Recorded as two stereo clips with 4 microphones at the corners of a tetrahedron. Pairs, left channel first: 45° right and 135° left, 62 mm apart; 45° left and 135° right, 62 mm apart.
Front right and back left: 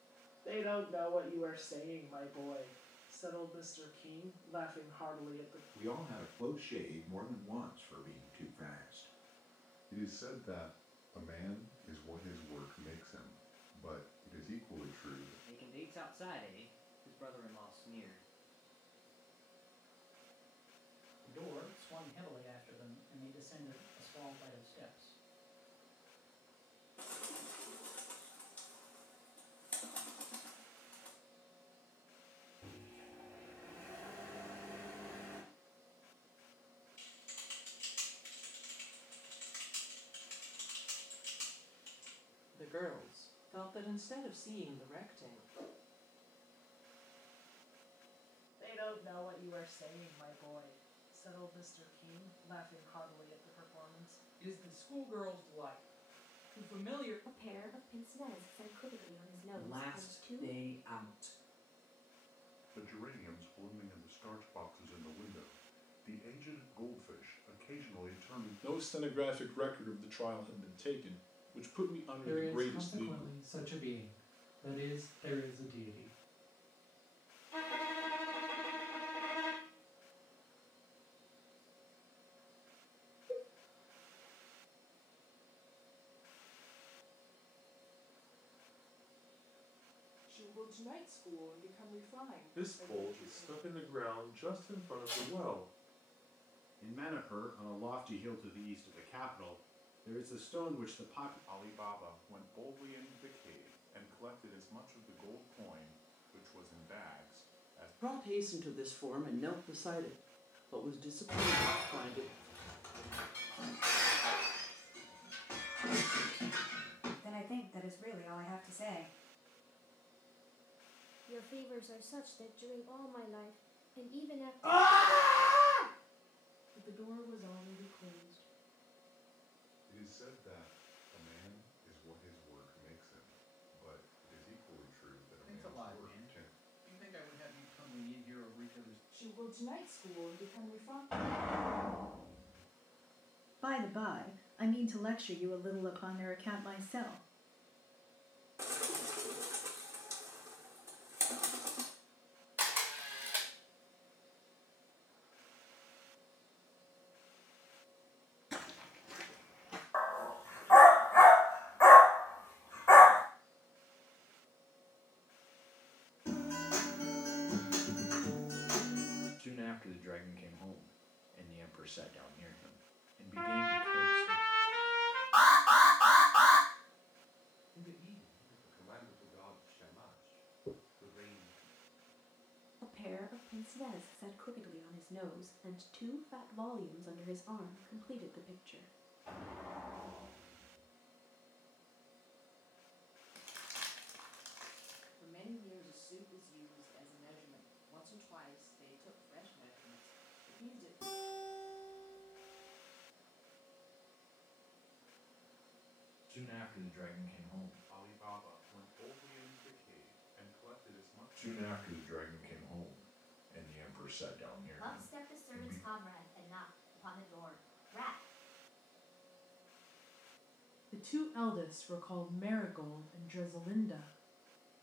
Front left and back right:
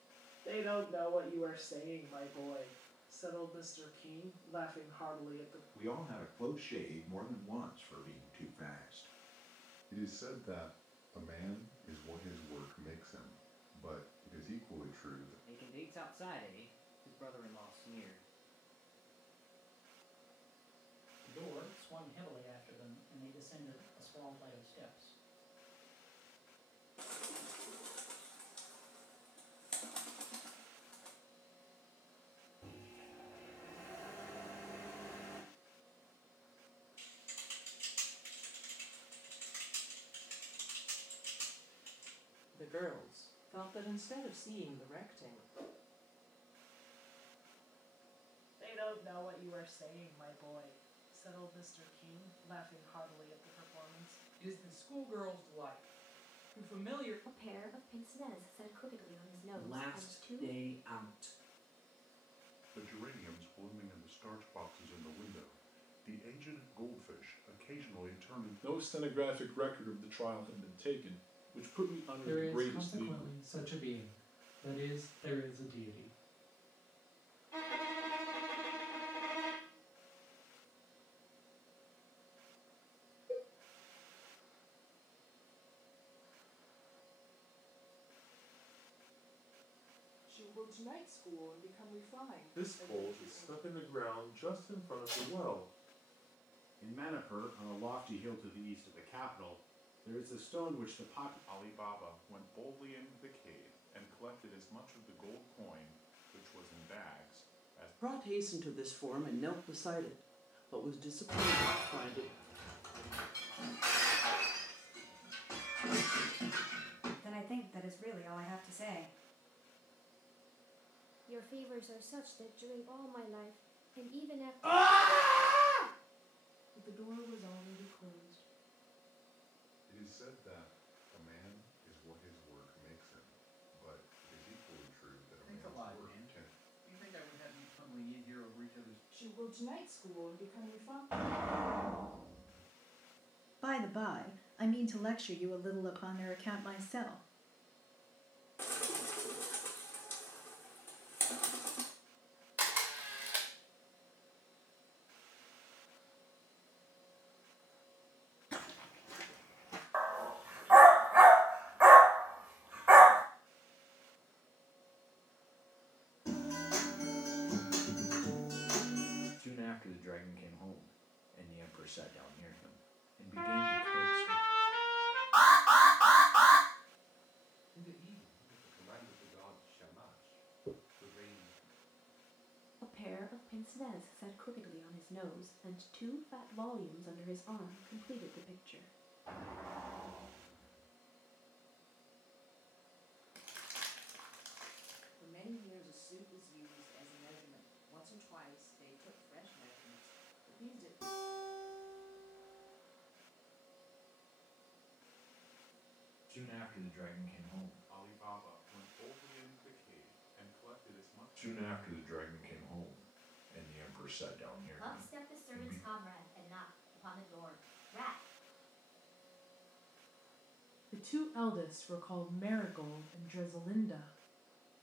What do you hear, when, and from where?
0.5 s a woman speaking: 20° left, 1.7 m
5.7 s a man speaking: 115° left, 1.0 m
9.9 s a man speaking: 75° right, 0.7 m
15.4 s a man speaking: 10° left, 0.6 m
21.2 s a man speaking: 10° left, 2.5 m
27.0 s a bird: 20° right, 0.6 m
32.6 s a microwave: straight ahead, 2 m
37.0 s typing on a keyboard: straight ahead, 2 m
42.5 s a woman speaking: 20° left, 1.5 m
45.5 s a whoosh: 35° right, 1.0 m
48.6 s a woman speaking: 50° right, 1.1 m
54.4 s a woman speaking: 55° right, 1.0 m
57.2 s a woman speaking: 40° right, 1.1 m
59.6 s a man speaking: 50° right, 1.7 m
62.8 s a man speaking: 55° right, 0.7 m
68.6 s a man speaking: 120° right, 0.6 m
72.2 s a man speaking: 5° left, 2 m
77.5 s a violin: 5° left, 2 m
83.3 s a cowbell: 175° right, 1.1 m
90.3 s a woman speaking: 30° left, 1.4 m
92.5 s a man speaking: 60° left, 1.1 m
95.0 s tape being pulled: 15° left, 1.6 m
96.8 s a man speaking: 155° right, 1.2 m
101.5 s a man speaking: 120° left, 0.7 m
108.0 s a woman speaking: 165° left, 0.6 m
111.3 s breaking glass: 10° left, 2 m
117.2 s a woman speaking: 55° right, 1.3 m
121.3 s a woman speaking: 85° right, 0.6 m
124.6 s a scream: 40° right, 1.3 m
126.8 s a woman speaking: straight ahead, 1.5 m
129.9 s a man speaking: 15° right, 1.7 m
135.5 s a man speaking: 40° left, 1.5 m
139.1 s a woman speaking: 20° right, 1.5 m
141.1 s an explosion: 110° right, 0.9 m
143.6 s a woman speaking: 120° left, 0.6 m
148.6 s a bird: 95° left, 0.6 m
152.6 s a camera shutter: 175° left, 0.7 m
158.5 s footsteps: 55° left, 0.7 m; by 159.8 s 65° left, 1.2 m
159.9 s a dog barking: 75° right, 0.6 m
166.2 s a guitar: 10° left, 1.8 m
169.4 s a man speaking: 30° left, 0.7 m
173.4 s a trumpet: 40° left, 1.4 m
175.3 s an alarm: 10° left, 1.2 m
177.8 s a man speaking: 35° right, 1.0 m
180.7 s a dropped coin: 40° right, 1.0 m
182.8 s a woman speaking: 60° left, 0.6 m
189.3 s an explosion: 60° left, 1.4 m
193.3 s crumpling: 170° left, 0.8 m
195.2 s a woman speaking: 10° left, 1.3 m
201.0 s a guitar: 10° left, 2 m
206.3 s a man speaking: 15° left, 2 m
207.9 s a man speaking: 10° left, 2 m
211.4 s a man speaking: 35° right, 1.4 m
214.8 s a woman speaking: 30° right, 1.8 m
220.9 s a woman speaking: straight ahead, 0.5 m